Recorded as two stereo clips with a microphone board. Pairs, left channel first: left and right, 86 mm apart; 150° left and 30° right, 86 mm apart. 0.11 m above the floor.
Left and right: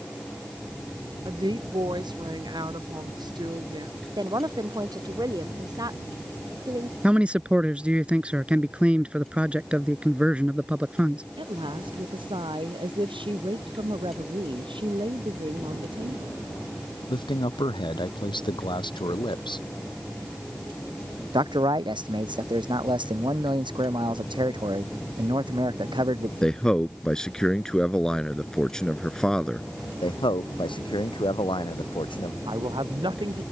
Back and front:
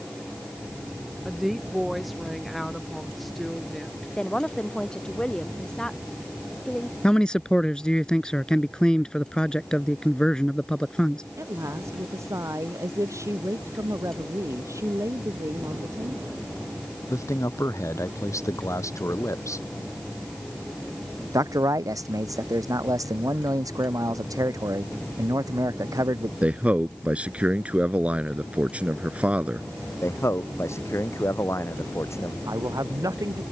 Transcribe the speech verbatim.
A deep voice rang out upon the still depths. Then one of them pointed to William, who sat listening. How many supporters do you think, sir, can be claimed for the project of the conversion of the public funds? At last, with a sigh, as if she waked from a reverie, she laid the ring on the table. Lifting up her head, I placed the glass to her lips. Doctor Wright estimates that there's not less than one million square miles of territory in North America covered with... They hope, by securing to Evelina the fortune of her father. They hope, by securing to Evelina the fortune of... I will have nothing to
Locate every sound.
1.2 s a woman speaking: 120° right
4.2 s a woman speaking: 130° right
7.0 s a man speaking: 145° right
11.4 s a woman speaking: 85° right
17.1 s a man speaking: 100° left
21.3 s a man speaking: 75° right
26.4 s a man speaking: 20° left
30.0 s a man speaking: 95° left
32.5 s a man speaking: 75° right